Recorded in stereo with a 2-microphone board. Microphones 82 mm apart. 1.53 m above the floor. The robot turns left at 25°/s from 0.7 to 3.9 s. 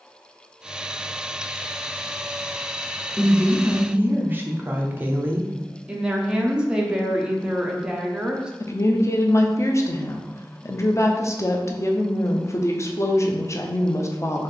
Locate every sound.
3.2 s a woman speaking: 5° right (ahead or behind), 0.6 m; by 5.5 s 25° right (ahead or behind), 0.6 m
5.9 s a woman speaking: 10° right (ahead or behind), 0.7 m
8.6 s a woman speaking: 35° left (ahead or behind), 0.5 m